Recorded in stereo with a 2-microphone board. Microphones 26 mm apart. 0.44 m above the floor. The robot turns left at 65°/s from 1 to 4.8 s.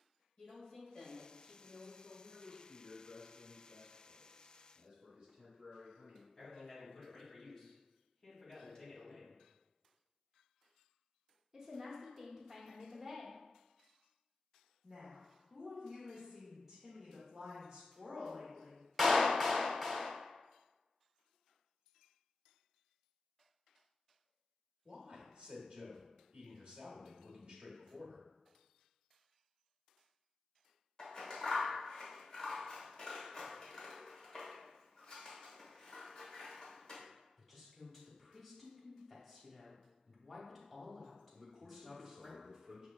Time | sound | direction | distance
0.4 | a woman speaking | 40° left | 1.7 m
2.0 | a man speaking | 95° left | 1.7 m
6.4 | a man speaking | 25° left (ahead or behind) | 1.5 m
11.5 | a woman speaking | 20° right (ahead or behind) | 1.0 m
14.8 | a woman speaking | 15° right (ahead or behind) | 1.1 m
19.0 | a clap | centre (ahead or behind) | 0.9 m
24.9 | a man speaking | 45° right (ahead or behind) | 1.0 m
31.0 | scissors | 30° left (ahead or behind) | 1.0 m
37.4 | a woman speaking | 5° left (ahead or behind) | 0.9 m
41.3 | a man speaking | 20° right (ahead or behind) | 0.9 m